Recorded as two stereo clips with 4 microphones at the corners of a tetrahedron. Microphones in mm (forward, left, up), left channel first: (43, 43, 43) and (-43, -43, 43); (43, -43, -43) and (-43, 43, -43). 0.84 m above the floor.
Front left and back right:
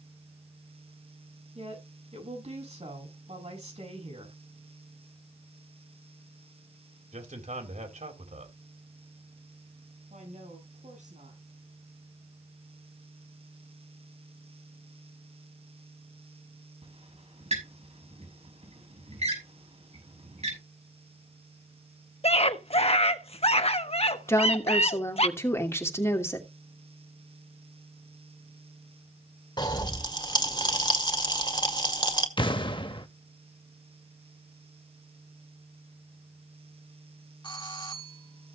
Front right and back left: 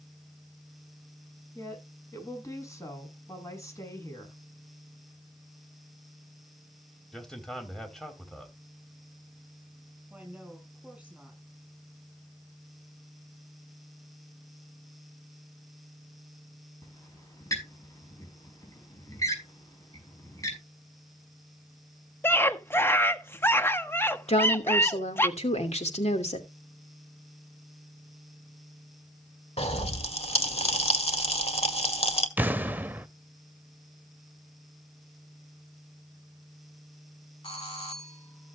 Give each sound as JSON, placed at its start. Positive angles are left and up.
{"t": 1.6, "sound": "a woman speaking", "azimuth_deg": -110, "distance_m": 6.5}
{"t": 7.1, "sound": "a man speaking", "azimuth_deg": -130, "distance_m": 3.5}
{"t": 10.1, "sound": "a woman speaking", "azimuth_deg": -145, "distance_m": 9.0}
{"t": 16.8, "sound": "a squeak", "azimuth_deg": -105, "distance_m": 5.5}
{"t": 22.2, "sound": "a scream", "azimuth_deg": 25, "distance_m": 1.1}
{"t": 24.3, "sound": "a woman speaking", "azimuth_deg": -25, "distance_m": 2.5}
{"t": 29.6, "sound": "a pop", "azimuth_deg": -10, "distance_m": 1.8}
{"t": 32.4, "sound": "an explosion", "azimuth_deg": 65, "distance_m": 0.7}
{"t": 37.4, "sound": "a doorbell", "azimuth_deg": -5, "distance_m": 2.5}